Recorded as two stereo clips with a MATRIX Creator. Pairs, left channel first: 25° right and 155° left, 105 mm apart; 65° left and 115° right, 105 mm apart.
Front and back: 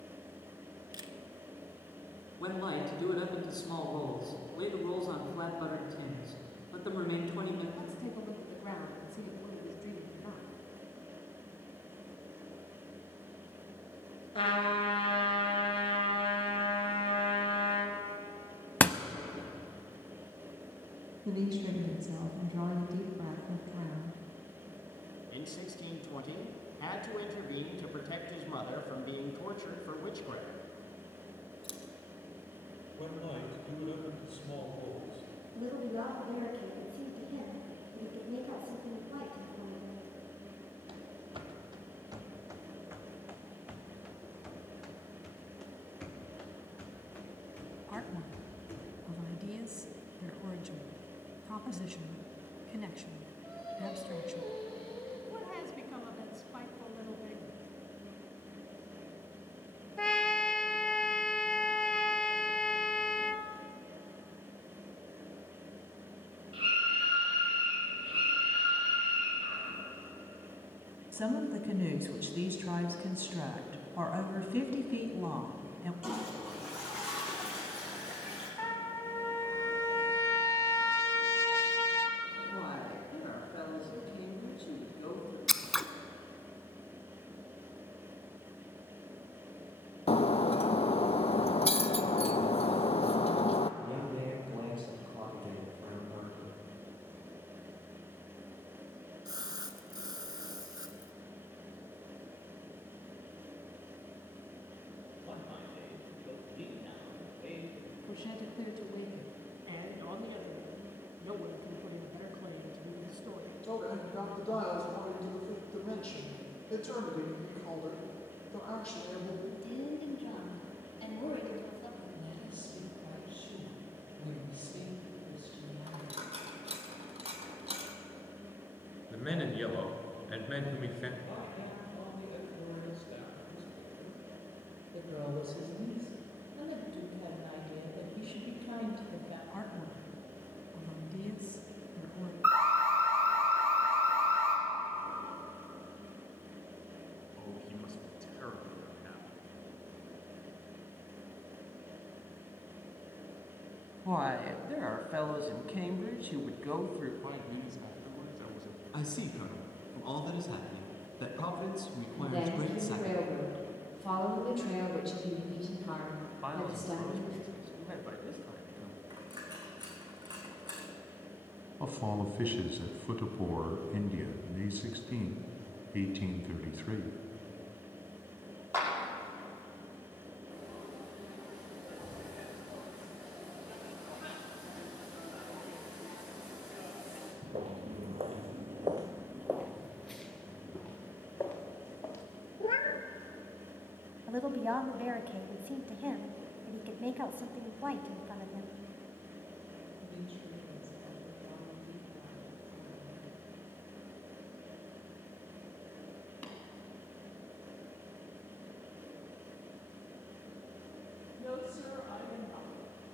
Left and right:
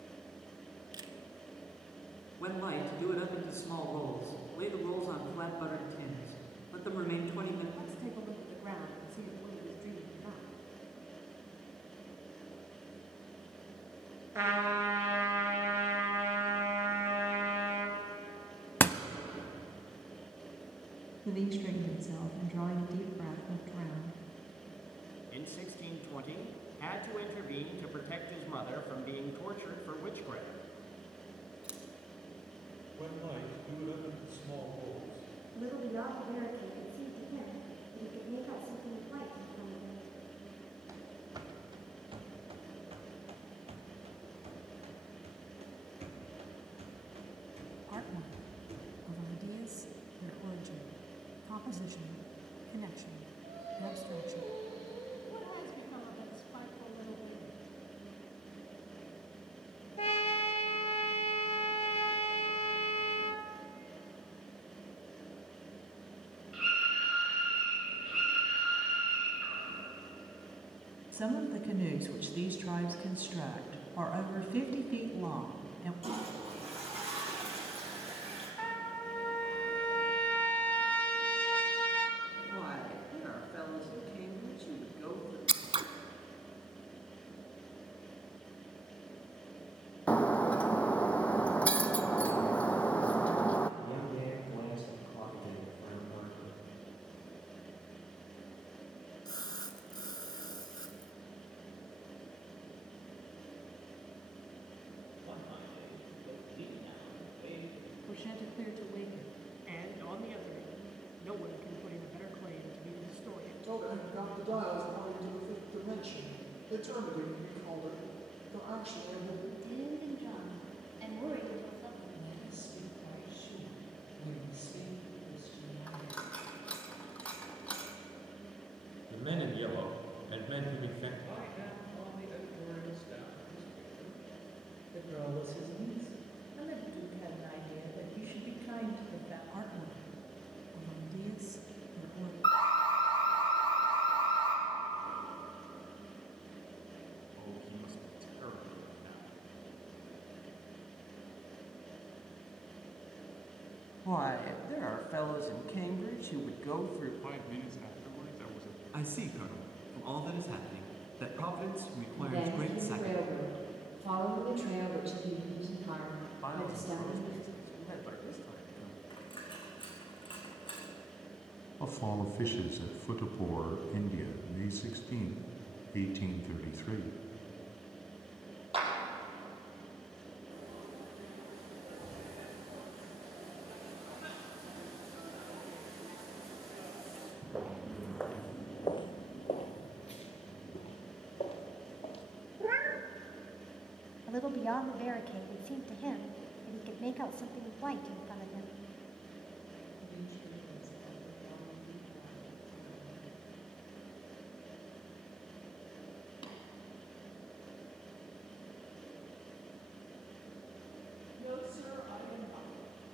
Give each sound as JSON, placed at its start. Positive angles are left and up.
{"t": 0.9, "sound": "a camera shutter", "azimuth_deg": -155, "distance_m": 0.9}
{"t": 2.4, "sound": "a man speaking", "azimuth_deg": 10, "distance_m": 2.5}
{"t": 7.8, "sound": "a woman speaking", "azimuth_deg": -60, "distance_m": 1.8}
{"t": 14.3, "sound": "a trumpet", "azimuth_deg": -50, "distance_m": 2.0}
{"t": 18.8, "sound": "a door slam", "azimuth_deg": 30, "distance_m": 0.7}
{"t": 21.2, "sound": "a woman speaking", "azimuth_deg": 160, "distance_m": 1.4}
{"t": 25.3, "sound": "a man speaking", "azimuth_deg": 5, "distance_m": 1.4}
{"t": 31.6, "sound": "scissors", "azimuth_deg": -35, "distance_m": 1.4}
{"t": 33.0, "sound": "a man speaking", "azimuth_deg": -50, "distance_m": 4.0}
{"t": 35.5, "sound": "a woman speaking", "azimuth_deg": 180, "distance_m": 2.5}
{"t": 40.9, "sound": "running footsteps", "azimuth_deg": -170, "distance_m": 1.9}
{"t": 47.9, "sound": "a man speaking", "azimuth_deg": -125, "distance_m": 1.1}
{"t": 53.4, "sound": "singing", "azimuth_deg": -110, "distance_m": 7.5}
{"t": 55.3, "sound": "a woman speaking", "azimuth_deg": 70, "distance_m": 1.9}
{"t": 60.0, "sound": "a trumpet", "azimuth_deg": 60, "distance_m": 0.6}
{"t": 66.5, "sound": "a scream", "azimuth_deg": 160, "distance_m": 3.0}
{"t": 71.1, "sound": "a woman speaking", "azimuth_deg": -165, "distance_m": 1.6}
{"t": 76.0, "sound": "a toilet flushing", "azimuth_deg": -120, "distance_m": 6.5}
{"t": 78.6, "sound": "a trumpet", "azimuth_deg": 5, "distance_m": 1.5}
{"t": 82.5, "sound": "a woman speaking", "azimuth_deg": -20, "distance_m": 2.5}
{"t": 85.5, "sound": "scissors", "azimuth_deg": -110, "distance_m": 0.6}
{"t": 90.1, "sound": "breaking glass", "azimuth_deg": -10, "distance_m": 0.7}
{"t": 93.8, "sound": "a man speaking", "azimuth_deg": 115, "distance_m": 5.0}
{"t": 99.2, "sound": "a splash", "azimuth_deg": 110, "distance_m": 1.1}
{"t": 105.2, "sound": "a man speaking", "azimuth_deg": -120, "distance_m": 4.0}
{"t": 108.1, "sound": "a woman speaking", "azimuth_deg": -5, "distance_m": 1.4}
{"t": 109.7, "sound": "a man speaking", "azimuth_deg": 170, "distance_m": 1.8}
{"t": 113.6, "sound": "a woman speaking", "azimuth_deg": -100, "distance_m": 6.0}
{"t": 119.4, "sound": "a woman speaking", "azimuth_deg": -55, "distance_m": 3.5}
{"t": 122.0, "sound": "a woman speaking", "azimuth_deg": 115, "distance_m": 5.0}
{"t": 125.9, "sound": "a dropped coin", "azimuth_deg": 145, "distance_m": 1.5}
{"t": 129.1, "sound": "a man speaking", "azimuth_deg": -110, "distance_m": 2.5}
{"t": 131.2, "sound": "a man speaking", "azimuth_deg": -25, "distance_m": 3.0}
{"t": 134.9, "sound": "a woman speaking", "azimuth_deg": 180, "distance_m": 3.5}
{"t": 139.5, "sound": "a man speaking", "azimuth_deg": -90, "distance_m": 2.0}
{"t": 142.4, "sound": "an alarm", "azimuth_deg": 95, "distance_m": 3.5}
{"t": 147.4, "sound": "a man speaking", "azimuth_deg": -100, "distance_m": 2.5}
{"t": 154.1, "sound": "a woman speaking", "azimuth_deg": 100, "distance_m": 1.1}
{"t": 157.2, "sound": "a man speaking", "azimuth_deg": 145, "distance_m": 1.7}
{"t": 158.9, "sound": "a man speaking", "azimuth_deg": -50, "distance_m": 1.9}
{"t": 162.1, "sound": "a woman speaking", "azimuth_deg": -110, "distance_m": 6.5}
{"t": 166.4, "sound": "a man speaking", "azimuth_deg": 95, "distance_m": 1.5}
{"t": 169.1, "sound": "a dropped coin", "azimuth_deg": 110, "distance_m": 2.5}
{"t": 171.8, "sound": "a man speaking", "azimuth_deg": 105, "distance_m": 1.3}
{"t": 178.7, "sound": "a clap", "azimuth_deg": -135, "distance_m": 6.5}
{"t": 180.5, "sound": "frying", "azimuth_deg": -125, "distance_m": 7.5}
{"t": 187.4, "sound": "footsteps", "azimuth_deg": 175, "distance_m": 1.0}
{"t": 192.6, "sound": "a cat meowing", "azimuth_deg": -50, "distance_m": 0.6}
{"t": 194.3, "sound": "a woman speaking", "azimuth_deg": 125, "distance_m": 1.0}
{"t": 200.0, "sound": "a woman speaking", "azimuth_deg": 130, "distance_m": 5.5}
{"t": 206.4, "sound": "tapping", "azimuth_deg": 50, "distance_m": 2.5}
{"t": 211.4, "sound": "a woman speaking", "azimuth_deg": -105, "distance_m": 4.5}